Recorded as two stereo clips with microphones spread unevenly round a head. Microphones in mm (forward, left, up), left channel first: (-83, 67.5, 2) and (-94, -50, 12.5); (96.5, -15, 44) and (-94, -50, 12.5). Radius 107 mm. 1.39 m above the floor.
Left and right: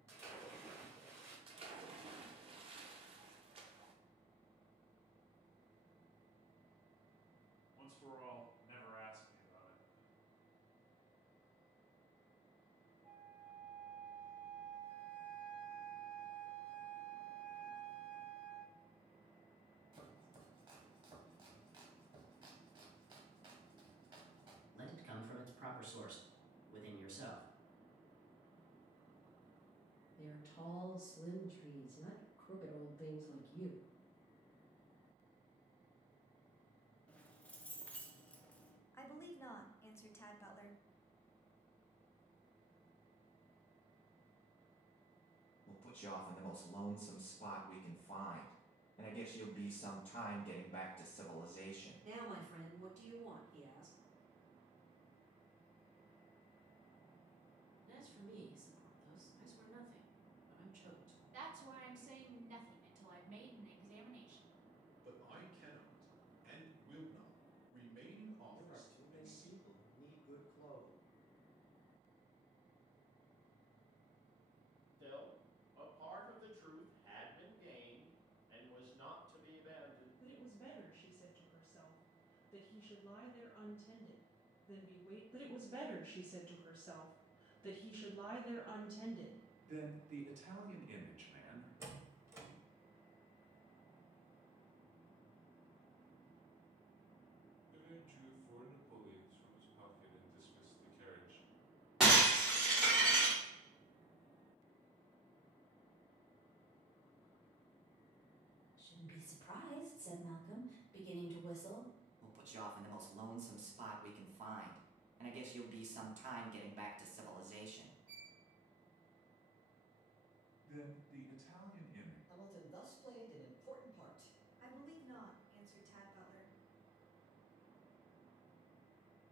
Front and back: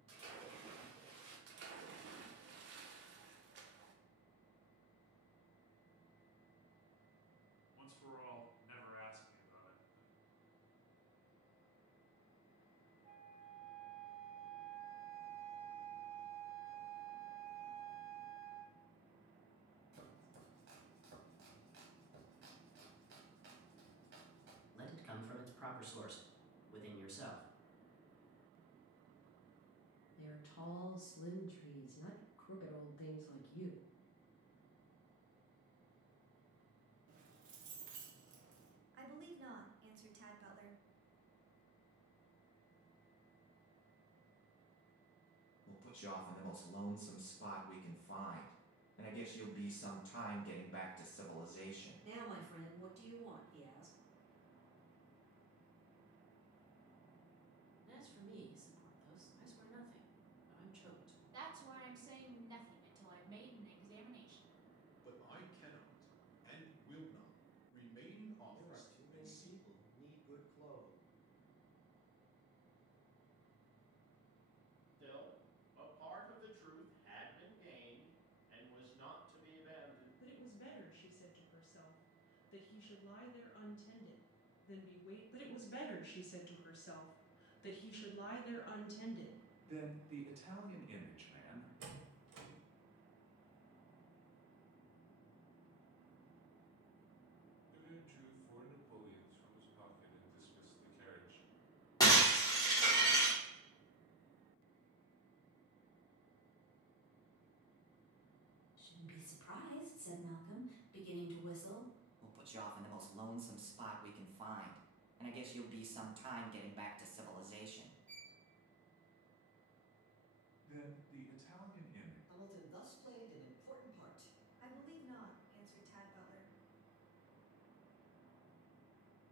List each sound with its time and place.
0.1 s a splash: 120° right, 1.1 m
1.5 s a splash: 135° right, 0.7 m
7.8 s a man speaking: 15° left, 0.8 m
13.0 s a flute: 120° right, 1.1 m
19.9 s chopping: 145° right, 1.2 m
24.7 s a man speaking: 80° right, 1.9 m
30.2 s a woman speaking: 10° left, 0.5 m
37.1 s keys jangling: 165° left, 0.5 m
38.9 s a woman speaking: 155° left, 0.7 m
45.7 s a man speaking: 35° left, 0.6 m
52.0 s a woman speaking: 110° right, 1.4 m
57.9 s a woman speaking: 80° right, 1.4 m
61.3 s a woman speaking: 95° right, 1.3 m
65.0 s a man speaking: 65° right, 1.2 m
68.5 s a man speaking: 75° left, 0.9 m
75.0 s a man speaking: 130° right, 1.6 m
80.2 s a woman speaking: 15° left, 0.5 m
85.3 s a woman speaking: 25° right, 1.0 m
89.7 s a man speaking: 115° right, 1.2 m
91.8 s a door slam: 155° right, 0.9 m
97.7 s a man speaking: 90° right, 1.8 m
102.0 s breaking glass: 20° right, 1.0 m
108.8 s a woman speaking: 25° left, 1.2 m
112.2 s a man speaking: 110° right, 1.1 m
118.1 s a violin: 40° right, 0.6 m
120.6 s a man speaking: 70° right, 1.4 m
122.3 s a man speaking: 20° left, 1.2 m
124.6 s a woman speaking: 115° right, 1.7 m